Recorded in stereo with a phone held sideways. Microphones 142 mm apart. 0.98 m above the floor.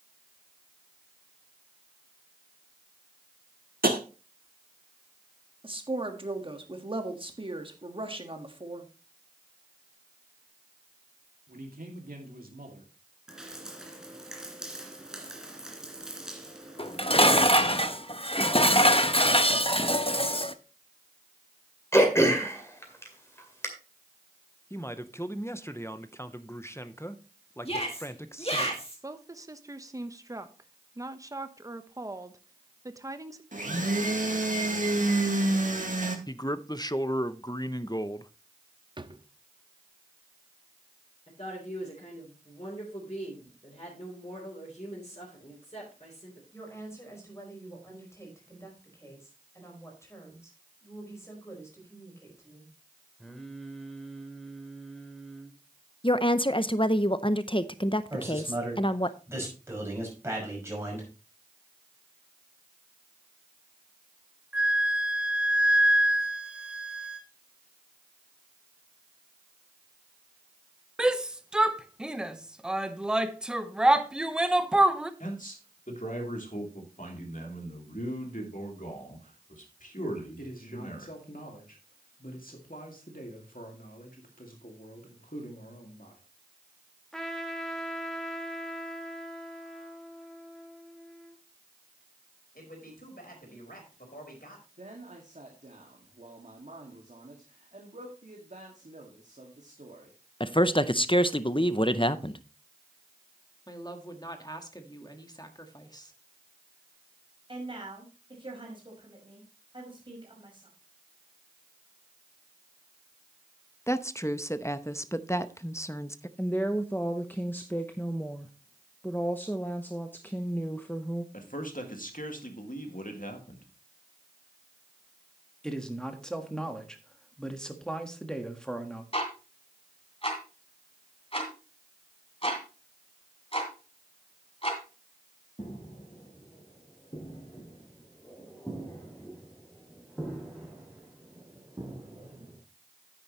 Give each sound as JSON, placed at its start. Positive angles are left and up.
{"t": 3.8, "sound": "tapping", "side_deg": -85, "distance_m": 1.4}
{"t": 5.6, "sound": "a woman speaking", "side_deg": -35, "distance_m": 1.5}
{"t": 11.5, "sound": "a man speaking", "side_deg": -75, "distance_m": 2.0}
{"t": 13.3, "sound": "dripping", "side_deg": -5, "distance_m": 2.5}
{"t": 16.8, "sound": "dishes clattering", "side_deg": 40, "distance_m": 0.6}
{"t": 21.9, "sound": "throat clearing", "side_deg": 20, "distance_m": 2.0}
{"t": 24.7, "sound": "a man speaking", "side_deg": 15, "distance_m": 0.7}
{"t": 27.6, "sound": "a shout", "side_deg": 40, "distance_m": 1.9}
{"t": 29.0, "sound": "a woman speaking", "side_deg": -20, "distance_m": 0.9}
{"t": 33.5, "sound": "a blender", "side_deg": -60, "distance_m": 1.6}
{"t": 36.3, "sound": "a man speaking", "side_deg": 25, "distance_m": 0.6}
{"t": 39.0, "sound": "a drawer", "side_deg": -30, "distance_m": 0.6}
{"t": 41.3, "sound": "a woman speaking", "side_deg": 45, "distance_m": 3.0}
{"t": 46.5, "sound": "a woman speaking", "side_deg": 20, "distance_m": 5.0}
{"t": 53.2, "sound": "singing", "side_deg": 0, "distance_m": 1.9}
{"t": 56.0, "sound": "a woman speaking", "side_deg": 35, "distance_m": 0.5}
{"t": 58.1, "sound": "a man speaking", "side_deg": -15, "distance_m": 5.5}
{"t": 64.5, "sound": "a flute", "side_deg": -5, "distance_m": 1.0}
{"t": 71.0, "sound": "a shout", "side_deg": -5, "distance_m": 0.8}
{"t": 75.2, "sound": "a man speaking", "side_deg": 60, "distance_m": 3.0}
{"t": 80.4, "sound": "a man speaking", "side_deg": 70, "distance_m": 2.0}
{"t": 87.1, "sound": "a trumpet", "side_deg": 5, "distance_m": 1.2}
{"t": 92.5, "sound": "a man speaking", "side_deg": 85, "distance_m": 4.5}
{"t": 94.8, "sound": "a man speaking", "side_deg": -55, "distance_m": 1.9}
{"t": 100.4, "sound": "a man speaking", "side_deg": 35, "distance_m": 0.5}
{"t": 103.7, "sound": "a woman speaking", "side_deg": 25, "distance_m": 1.5}
{"t": 107.5, "sound": "a woman speaking", "side_deg": -35, "distance_m": 5.0}
{"t": 113.9, "sound": "a woman speaking", "side_deg": 20, "distance_m": 0.7}
{"t": 116.4, "sound": "a woman speaking", "side_deg": 15, "distance_m": 0.8}
{"t": 121.3, "sound": "a man speaking", "side_deg": 65, "distance_m": 1.8}
{"t": 125.6, "sound": "a man speaking", "side_deg": 5, "distance_m": 1.4}
{"t": 129.1, "sound": "ticking", "side_deg": 40, "distance_m": 2.5}
{"t": 135.6, "sound": "footsteps", "side_deg": 50, "distance_m": 5.0}